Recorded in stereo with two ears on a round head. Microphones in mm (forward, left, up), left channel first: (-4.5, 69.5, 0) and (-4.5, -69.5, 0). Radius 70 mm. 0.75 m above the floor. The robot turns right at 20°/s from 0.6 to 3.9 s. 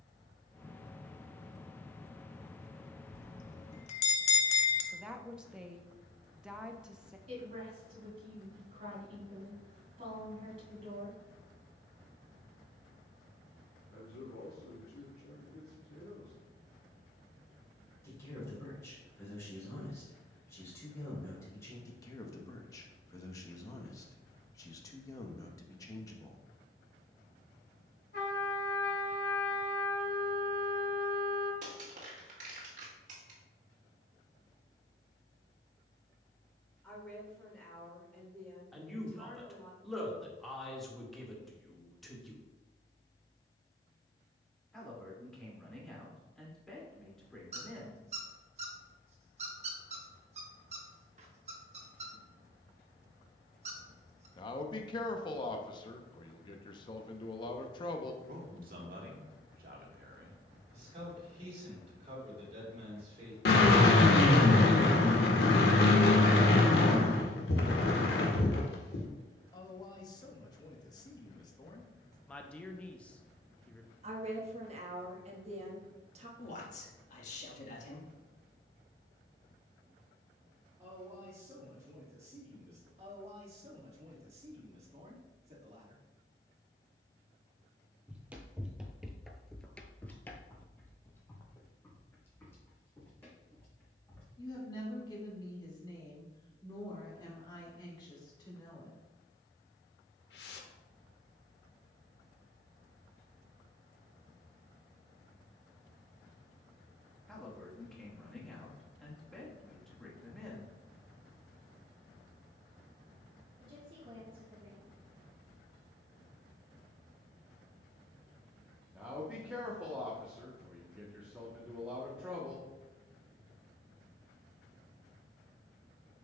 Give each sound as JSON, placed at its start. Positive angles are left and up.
{"t": 3.1, "sound": "a bell", "side_deg": 50, "distance_m": 0.5}
{"t": 4.9, "sound": "a woman speaking", "side_deg": -5, "distance_m": 0.6}
{"t": 7.3, "sound": "a woman speaking", "side_deg": -50, "distance_m": 3.0}
{"t": 13.9, "sound": "a man speaking", "side_deg": 70, "distance_m": 2.0}
{"t": 18.0, "sound": "a man speaking", "side_deg": 20, "distance_m": 3.0}
{"t": 21.9, "sound": "a man speaking", "side_deg": 20, "distance_m": 0.8}
{"t": 28.1, "sound": "a trumpet", "side_deg": 65, "distance_m": 2.5}
{"t": 31.6, "sound": "crushing", "side_deg": -50, "distance_m": 1.6}
{"t": 36.8, "sound": "a woman speaking", "side_deg": 10, "distance_m": 2.5}
{"t": 38.7, "sound": "a man speaking", "side_deg": 0, "distance_m": 1.2}
{"t": 44.7, "sound": "a man speaking", "side_deg": 5, "distance_m": 2.0}
{"t": 47.5, "sound": "a squeak", "side_deg": -45, "distance_m": 1.0}
{"t": 54.4, "sound": "a man speaking", "side_deg": 30, "distance_m": 0.6}
{"t": 58.3, "sound": "a man speaking", "side_deg": -60, "distance_m": 1.6}
{"t": 60.7, "sound": "a man speaking", "side_deg": -40, "distance_m": 3.0}
{"t": 63.5, "sound": "a drill", "side_deg": 75, "distance_m": 1.3}
{"t": 69.5, "sound": "a man speaking", "side_deg": 25, "distance_m": 0.9}
{"t": 72.3, "sound": "a man speaking", "side_deg": 10, "distance_m": 0.6}
{"t": 74.0, "sound": "a woman speaking", "side_deg": -45, "distance_m": 1.1}
{"t": 76.4, "sound": "a man speaking", "side_deg": 50, "distance_m": 1.4}
{"t": 80.8, "sound": "a man speaking", "side_deg": -20, "distance_m": 1.9}
{"t": 83.0, "sound": "a man speaking", "side_deg": -40, "distance_m": 1.5}
{"t": 88.1, "sound": "running footsteps", "side_deg": -10, "distance_m": 1.2}
{"t": 94.4, "sound": "a woman speaking", "side_deg": 30, "distance_m": 2.0}
{"t": 100.3, "sound": "a whoosh", "side_deg": 80, "distance_m": 0.8}
{"t": 107.3, "sound": "a man speaking", "side_deg": 5, "distance_m": 1.1}
{"t": 113.6, "sound": "a woman speaking", "side_deg": -30, "distance_m": 1.4}
{"t": 119.0, "sound": "a man speaking", "side_deg": -5, "distance_m": 1.0}